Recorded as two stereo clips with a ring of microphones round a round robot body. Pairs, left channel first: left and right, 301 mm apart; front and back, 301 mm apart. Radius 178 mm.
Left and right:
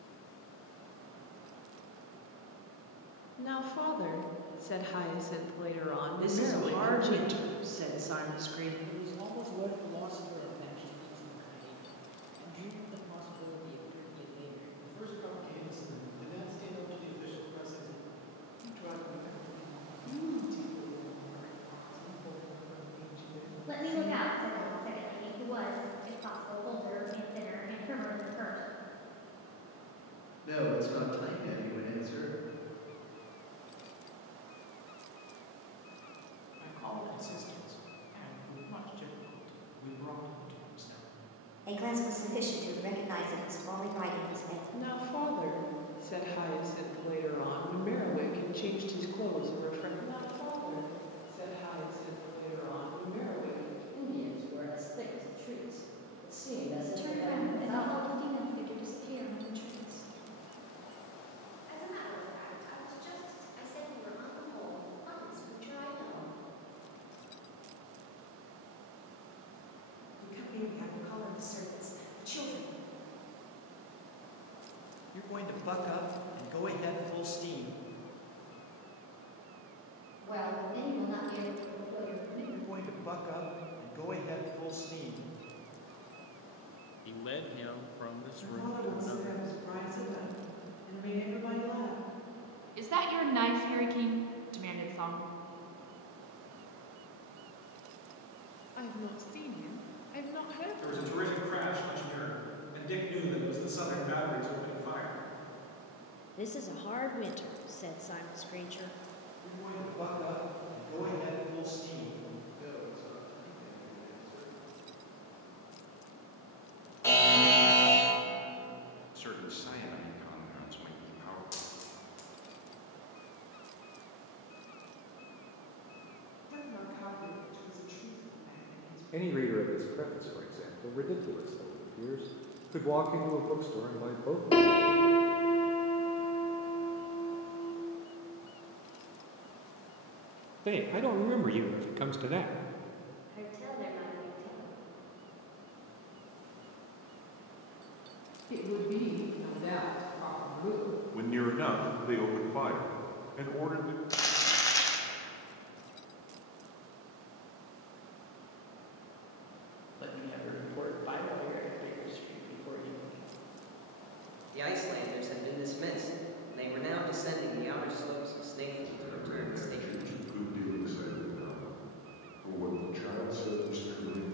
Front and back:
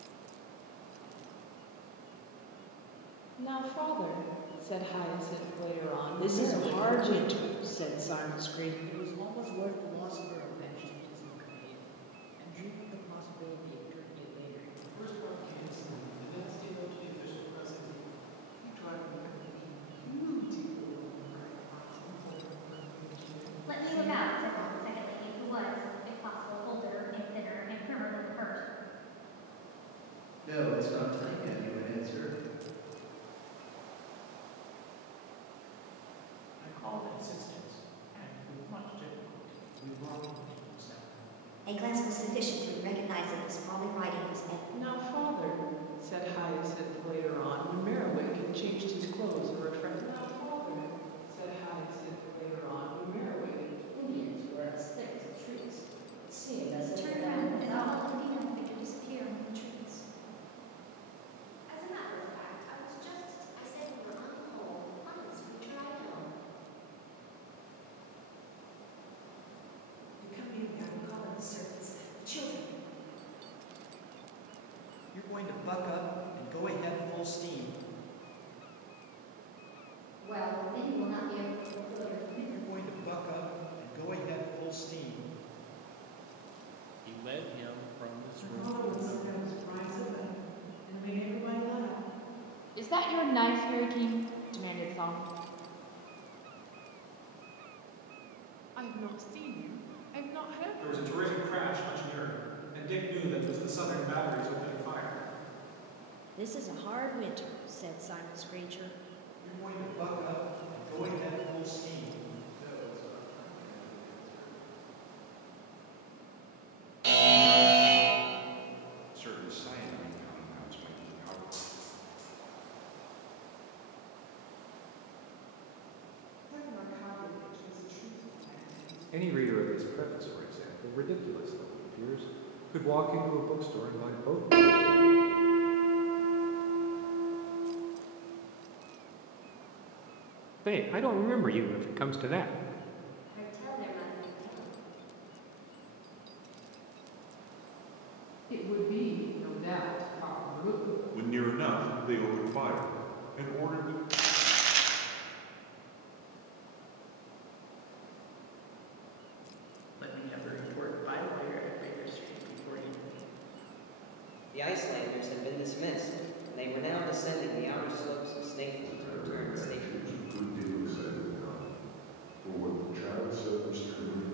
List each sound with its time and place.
3.4 s a woman speaking: 65° left, 0.7 m
6.2 s a woman speaking: 70° right, 0.9 m
8.9 s a man speaking: 155° right, 0.9 m
14.8 s a man speaking: 30° left, 1.7 m
18.6 s a woman speaking: 30° left, 1.2 m
23.7 s a woman speaking: 10° left, 0.9 m
30.4 s a man speaking: 125° left, 1.9 m
36.6 s a woman speaking: 85° left, 1.5 m
41.7 s a woman speaking: 170° right, 1.8 m
44.7 s a woman speaking: 145° left, 1.1 m
50.0 s a woman speaking: 20° left, 1.8 m
53.8 s a man speaking: 175° left, 1.6 m
56.9 s a woman speaking: 165° right, 1.5 m
61.7 s a woman speaking: 145° left, 2.5 m
63.6 s a woman speaking: 30° left, 1.9 m
70.2 s a woman speaking: 60° left, 1.7 m
75.1 s a man speaking: 50° left, 0.8 m
80.2 s a woman speaking: 95° left, 2.5 m
82.5 s a man speaking: 15° left, 0.9 m
87.0 s a man speaking: 125° left, 0.6 m
88.4 s a woman speaking: 40° left, 1.9 m
92.8 s a woman speaking: 75° right, 0.8 m
98.8 s a woman speaking: 150° left, 0.7 m
100.8 s a man speaking: 135° left, 2 m
106.4 s a woman speaking: 135° left, 0.6 m
109.4 s a man speaking: 170° left, 2.5 m
112.6 s a man speaking: 175° right, 3 m
117.0 s a buzzer: 165° left, 1.1 m
119.2 s a man speaking: 120° left, 0.9 m
121.5 s a dropped coin: 80° left, 1.0 m
126.5 s a woman speaking: 110° left, 1.0 m
129.1 s a man speaking: 170° left, 0.6 m
134.5 s a piano: 165° left, 0.6 m
140.7 s a man speaking: 100° right, 0.5 m
143.3 s a woman speaking: 5° right, 1.2 m
148.5 s a woman speaking: 40° left, 0.7 m
151.1 s a man speaking: 170° left, 1.0 m
154.1 s crumpling: 170° left, 0.8 m
160.0 s a man speaking: 25° left, 1.1 m
164.5 s a man speaking: 60° right, 1.2 m
168.8 s a man speaking: 100° left, 1.9 m